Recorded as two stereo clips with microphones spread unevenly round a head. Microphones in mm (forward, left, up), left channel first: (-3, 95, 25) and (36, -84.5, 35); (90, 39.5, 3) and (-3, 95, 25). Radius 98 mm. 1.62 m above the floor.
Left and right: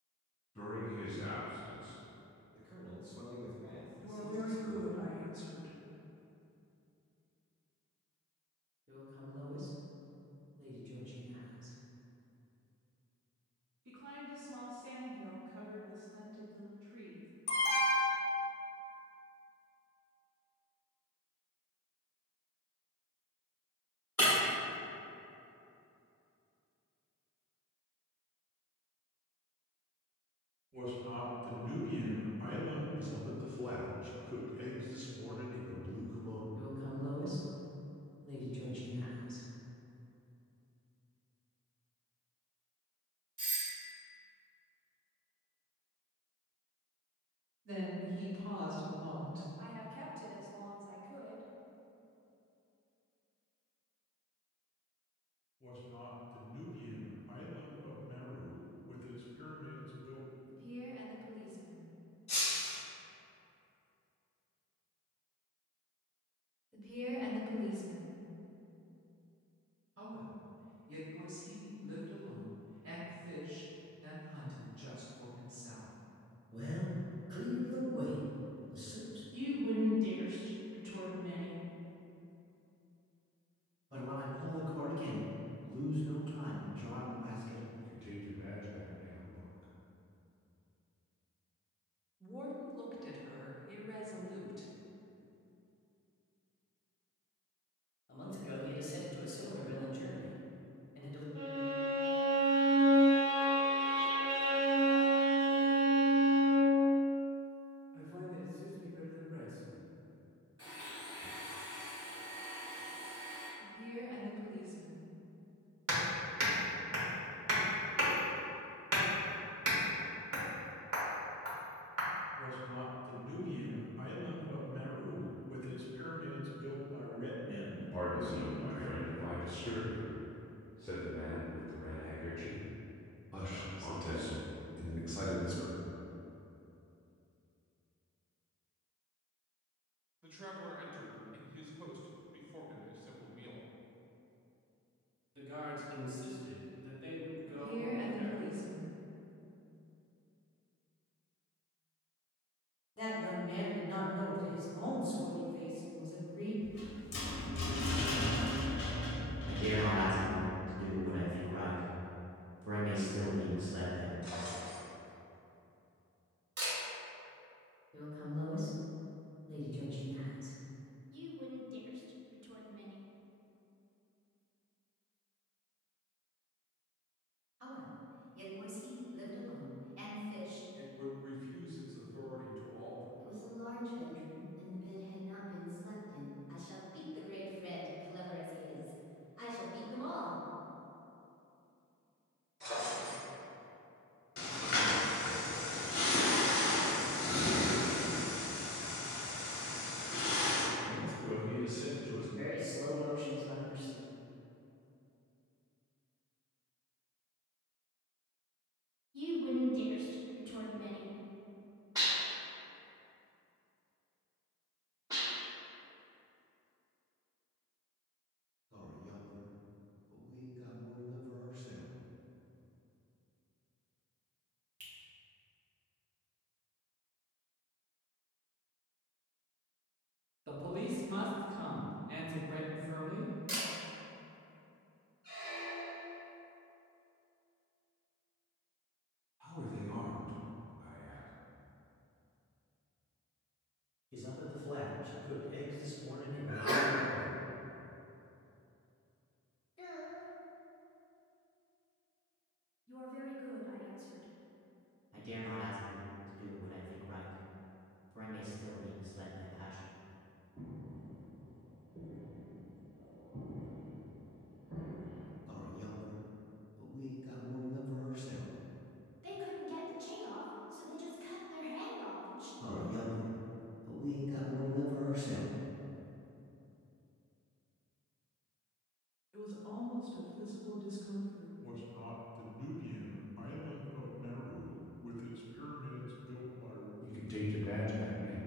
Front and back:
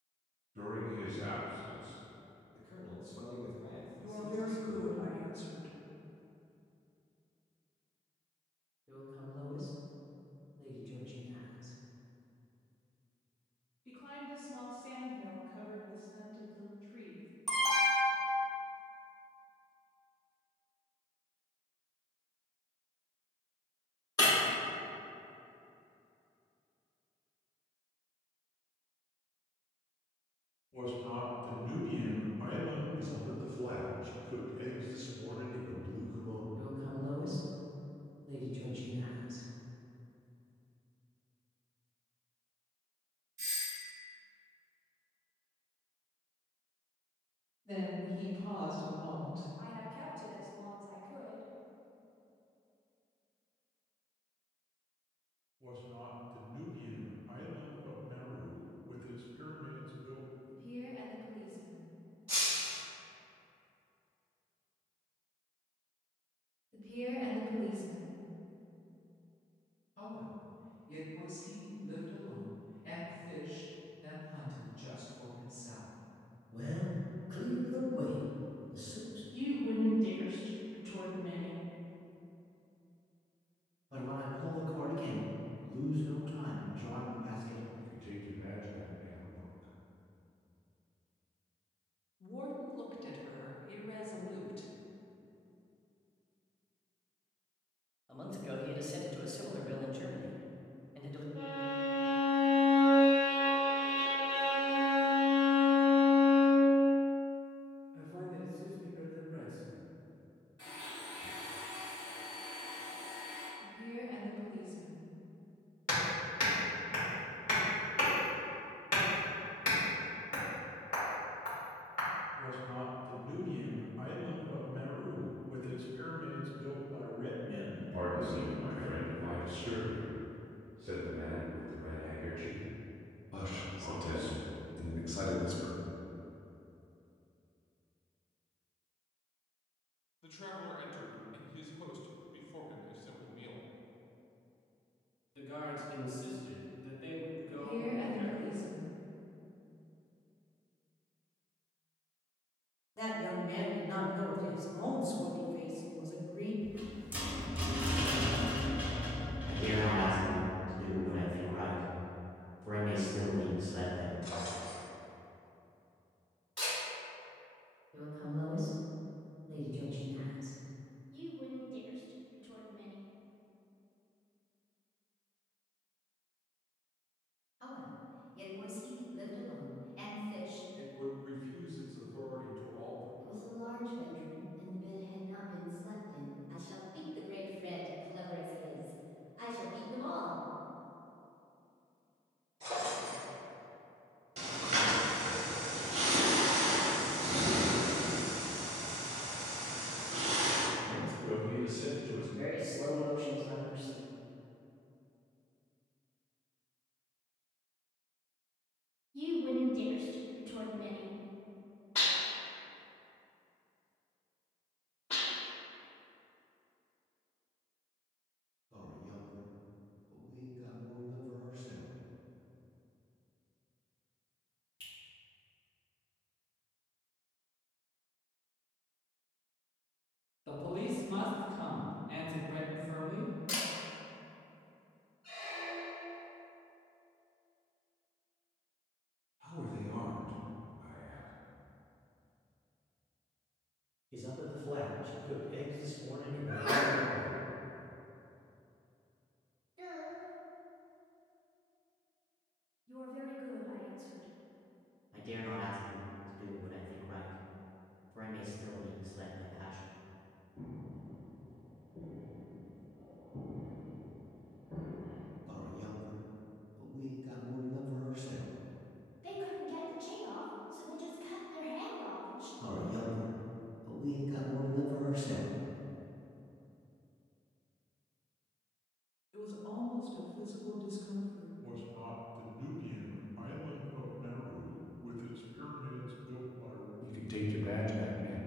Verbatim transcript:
During his absence. The colonel is swelling with wrath. You are very good, I answered. You will come, Lois? Lady Georgina asked. She climbed a small sandhill covered with stunted little trees. Was not the Nubian island beside the flat? She cooked eggs this morning in the blue kimono. You will come, Lois? Lady Georgina asked. Then he paused a moment. I have kept it as long as I could. Was not the Nubian island of Meru, with its pyramids built? The pier and the policeman. The pier and the policeman. However, it was he lived alone and fished and hunted just for himself. Well, clear the way. The suit? You wouldn't darest, retorted May. But when I pull the cord again, lose no time in drawing the basket. You can take your badge back now, Monk. Warden looked at her, irresolute. A month ago he had assented to a similar bill in Germany, and had delivered... I find that it suits me better than Bradshaw. The pier and the policeman. Was not the Nubian island of Meru, with its pyramids built by red men? Pardon me, my friend, if I disturb you, said the man with the red handkerchief. Hush, said Ted, in an excited whisper. The traveler entered, and his host put before him a simple meal. The guards insisted that they would go... The pier and the policeman. That young man did not know that his own swarthy face was a grief. A dear lad, to do what I think right, for I may still be misled by them. You will come, Lois? Lady Georgina asked. You wouldn't darest, retorted May. However, it was he lived alone and fished. It would refuse its authority to alter. It was a large bedroom, and the bed had not been slept in. I shall beat the great Fred, clever as he is. I shall beat them all. He assented to his very slow motions about pursuit. You wouldn't darest, retorted May. Sorry, young one, but we ain't got more than enough for ourselves. The police must come, answered Breton firmly. How are they armed? I asked. He's up at the flat. She cooked eggs this morning in the blue kimono. You are very good, I answered. I dare not ask you to do what I think right, for I may still be misled by passion. Sorry, young one, but we ain't got more than enough for ourselves. They couldn't get the chain off, so they just cut their hand off and... Sh- Sorry, young one, but we ain't got more than enough for ourselves. It was almost a physical discomfort. Was not the Nubian island of Meru, with its pyramids built by... You can take your badge back now.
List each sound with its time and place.
0.6 s a man speaking: 175° right, 1.2 m
2.5 s a man speaking: straight ahead, 0.8 m
4.0 s a woman speaking: 150° right, 1.9 m
8.9 s a woman speaking: 130° right, 1.0 m
13.8 s a woman speaking: 85° right, 0.5 m
17.5 s an alarm: 70° left, 0.6 m
24.2 s breaking glass: 25° left, 1.5 m
30.7 s a man speaking: 35° right, 1.3 m
33.0 s a man speaking: 160° right, 0.6 m
36.5 s a woman speaking: 170° right, 0.7 m
43.4 s a doorbell: 140° right, 1.0 m
47.6 s a woman speaking: 105° right, 1.1 m
49.6 s a woman speaking: 130° right, 1.4 m
55.6 s a man speaking: 155° left, 0.6 m
60.5 s a woman speaking: 65° right, 0.8 m
62.3 s breaking glass: 120° left, 1.1 m
66.7 s a woman speaking: 165° right, 0.8 m
70.0 s a woman speaking: 65° right, 0.9 m
76.5 s a man speaking: 145° right, 1.4 m
79.3 s a woman speaking: 110° right, 1.3 m
83.9 s a man speaking: 140° right, 1.8 m
87.7 s a man speaking: 160° right, 1.2 m
92.2 s a woman speaking: 10° left, 0.8 m
98.1 s a man speaking: 55° left, 0.7 m
101.3 s a violin: 140° right, 0.8 m
107.9 s a man speaking: 155° right, 1.6 m
110.6 s a blender: 60° right, 1.4 m
113.6 s a woman speaking: 60° right, 0.9 m
115.9 s hammering: 60° right, 1.0 m
122.4 s a man speaking: 115° right, 1.3 m
127.9 s a man speaking: straight behind, 0.5 m
133.3 s a man speaking: 10° left, 0.5 m
140.2 s a man speaking: 5° left, 0.6 m
145.3 s a man speaking: 15° right, 1.2 m
147.5 s a woman speaking: 130° right, 1.4 m
153.0 s a woman speaking: 35° left, 1.0 m
156.6 s a rattle: 85° left, 0.6 m
159.5 s a man speaking: 115° right, 0.7 m
164.2 s a drawer: straight ahead, 1.2 m
166.6 s a camera shutter: 120° right, 1.4 m
167.9 s a woman speaking: 140° right, 1.1 m
171.1 s a woman speaking: 110° right, 0.5 m
177.6 s a woman speaking: 85° right, 1.2 m
180.7 s a man speaking: 110° right, 1.5 m
183.2 s a woman speaking: 95° right, 1.3 m
186.5 s a woman speaking: 165° right, 1.7 m
192.6 s a drawer: 165° right, 2.0 m
194.4 s breathing: 150° left, 0.5 m
200.8 s a man speaking: 165° right, 1.6 m
202.3 s a man speaking: 115° right, 1.1 m
209.1 s a woman speaking: 145° right, 2.0 m
211.9 s dishes clattering: 15° right, 1.3 m
218.7 s a man speaking: 120° right, 1.5 m
224.8 s a finger snap: 90° right, 0.7 m
230.5 s a man speaking: 55° right, 0.7 m
233.5 s a camera shutter: 35° right, 1.1 m
235.2 s a squeak: 60° right, 1.6 m
239.4 s a man speaking: 160° right, 1.7 m
244.1 s a man speaking: 160° right, 1.8 m
246.5 s a sneeze: 145° right, 1.5 m
249.8 s a child speaking: 165° left, 0.5 m
252.9 s a woman speaking: 160° right, 1.9 m
255.1 s a man speaking: 130° right, 1.6 m
260.6 s footsteps: 110° right, 1.8 m; by 265.4 s 155° right, 4 m
265.5 s a man speaking: 155° left, 0.6 m
269.2 s a woman speaking: 70° right, 1.0 m
272.6 s a man speaking: 20° right, 1.5 m
279.3 s a woman speaking: 5° left, 0.9 m
281.6 s a man speaking: 120° left, 0.5 m
287.0 s a man speaking: 30° left, 0.6 m